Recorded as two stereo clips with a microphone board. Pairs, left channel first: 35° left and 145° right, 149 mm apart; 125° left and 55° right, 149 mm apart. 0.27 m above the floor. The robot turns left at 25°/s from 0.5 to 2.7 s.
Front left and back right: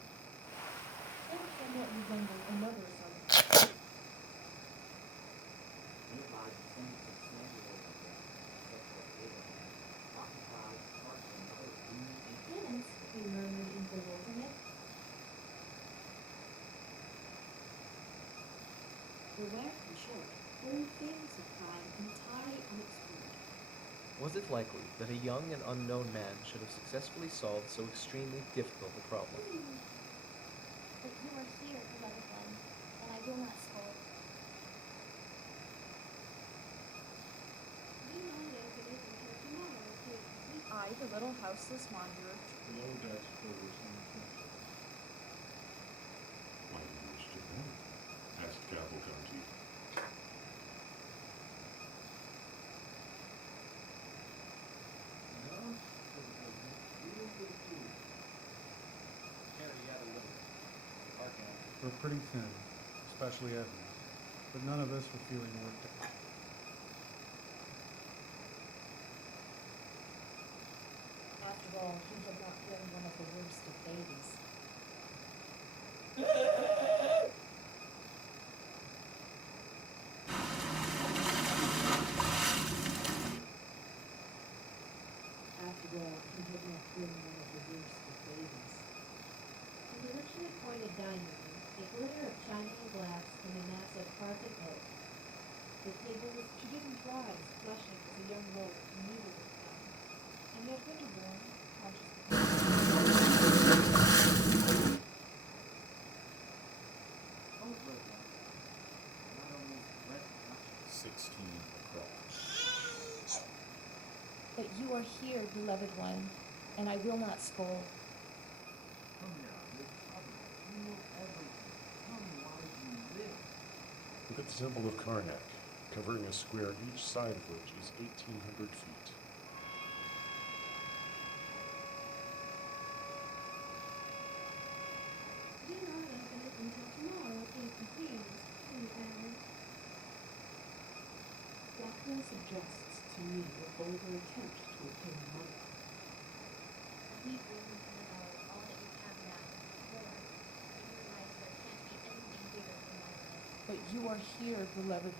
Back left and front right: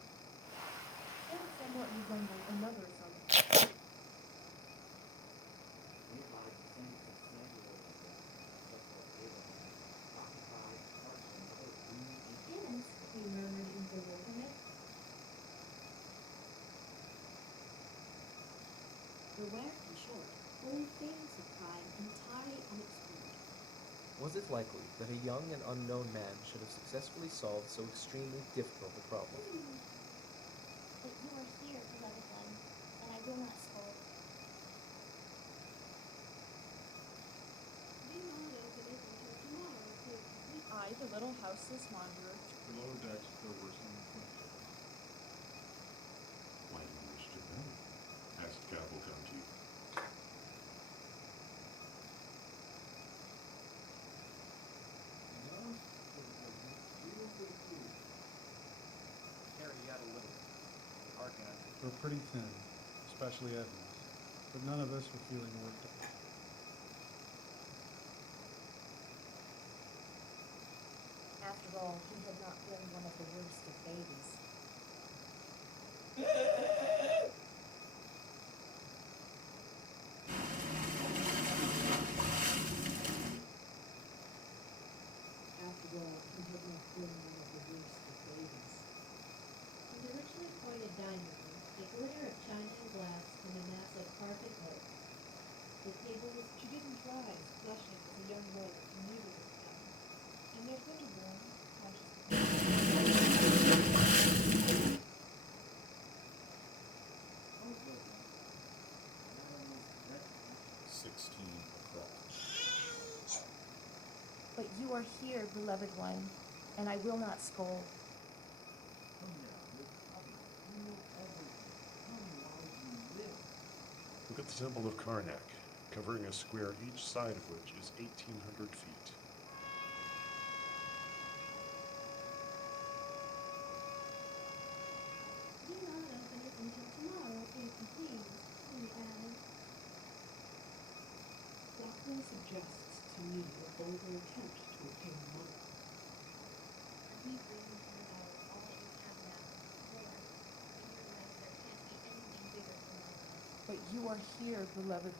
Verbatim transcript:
Somewhat resemble another subject. Humans learn interwoven it. The were, in short, all fields of crime entirely unexplored. Was it likely that a young and unknown man should have successfully solved so extremely difficult a problem? But you are here, beloved one, and I will not scold. We know that it is until tomorrow to complete. I, the little houseless wanderer. Hello, that's forward. Why do you wish to know? Asked Cavalcanti. We're pretty thin, especially Evans, but none of us were feeling worked out. After all, he had not been one of the worst of babies. After all, he had not been one of the worst of babies. On the richly pointed dining room, a glitter of shining glass and a massive carpet oak. The table was... She didn't rise, blushing as a young wolf neither was done. And yet Winterbourne, conscious of Sixteen o'clock. But you are here, beloved one, and I will not scold. Look at the symbol of Karnak, covering a square each side of which is eighteen hundred feet. Do you know that it is until tomorrow it contains three hours? Blackman suggests to me a vulgar attempt to obtain money. We will know all that you have now. But you are here, beloved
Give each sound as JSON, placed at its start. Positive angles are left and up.
{"t": 1.3, "sound": "a woman speaking", "azimuth_deg": -140, "distance_m": 1.7}
{"t": 3.3, "sound": "tape being pulled", "azimuth_deg": -25, "distance_m": 0.6}
{"t": 6.1, "sound": "a man speaking", "azimuth_deg": 165, "distance_m": 5.0}
{"t": 12.5, "sound": "a woman speaking", "azimuth_deg": 125, "distance_m": 5.0}
{"t": 19.4, "sound": "a woman speaking", "azimuth_deg": -105, "distance_m": 2.5}
{"t": 24.2, "sound": "a man speaking", "azimuth_deg": -40, "distance_m": 0.9}
{"t": 29.3, "sound": "a child speaking", "azimuth_deg": 160, "distance_m": 5.0}
{"t": 31.0, "sound": "a woman speaking", "azimuth_deg": 160, "distance_m": 2.0}
{"t": 38.0, "sound": "a woman speaking", "azimuth_deg": 165, "distance_m": 3.5}
{"t": 40.7, "sound": "a woman speaking", "azimuth_deg": -90, "distance_m": 1.1}
{"t": 42.7, "sound": "a man speaking", "azimuth_deg": -150, "distance_m": 3.5}
{"t": 46.7, "sound": "a man speaking", "azimuth_deg": 175, "distance_m": 3.5}
{"t": 49.9, "sound": "a clap", "azimuth_deg": -135, "distance_m": 3.0}
{"t": 55.3, "sound": "a man speaking", "azimuth_deg": 135, "distance_m": 6.0}
{"t": 59.5, "sound": "a man speaking", "azimuth_deg": -125, "distance_m": 2.5}
{"t": 61.8, "sound": "a man speaking", "azimuth_deg": -95, "distance_m": 1.3}
{"t": 66.0, "sound": "a clink", "azimuth_deg": 130, "distance_m": 8.0}
{"t": 71.4, "sound": "a woman speaking", "azimuth_deg": 10, "distance_m": 1.8}
{"t": 76.2, "sound": "a scream", "azimuth_deg": 165, "distance_m": 5.5}
{"t": 80.3, "sound": "breathing", "azimuth_deg": -60, "distance_m": 1.8}
{"t": 85.6, "sound": "a woman speaking", "azimuth_deg": 135, "distance_m": 7.5}
{"t": 89.9, "sound": "a woman speaking", "azimuth_deg": 150, "distance_m": 7.0}
{"t": 96.6, "sound": "a woman speaking", "azimuth_deg": 155, "distance_m": 9.0}
{"t": 102.3, "sound": "breathing", "azimuth_deg": -30, "distance_m": 1.1}
{"t": 107.6, "sound": "a man speaking", "azimuth_deg": 130, "distance_m": 10.0}
{"t": 110.9, "sound": "a man speaking", "azimuth_deg": 155, "distance_m": 1.3}
{"t": 112.3, "sound": "a baby crying", "azimuth_deg": 150, "distance_m": 8.0}
{"t": 114.6, "sound": "a woman speaking", "azimuth_deg": 60, "distance_m": 1.2}
{"t": 119.2, "sound": "a man speaking", "azimuth_deg": 125, "distance_m": 2.5}
{"t": 124.3, "sound": "a man speaking", "azimuth_deg": 35, "distance_m": 1.2}
{"t": 129.5, "sound": "a trumpet", "azimuth_deg": 75, "distance_m": 1.0}
{"t": 135.6, "sound": "a woman speaking", "azimuth_deg": -170, "distance_m": 5.5}
{"t": 141.8, "sound": "a woman speaking", "azimuth_deg": 140, "distance_m": 6.5}
{"t": 147.1, "sound": "a woman speaking", "azimuth_deg": 125, "distance_m": 6.0}
{"t": 153.7, "sound": "a woman speaking", "azimuth_deg": 0, "distance_m": 1.2}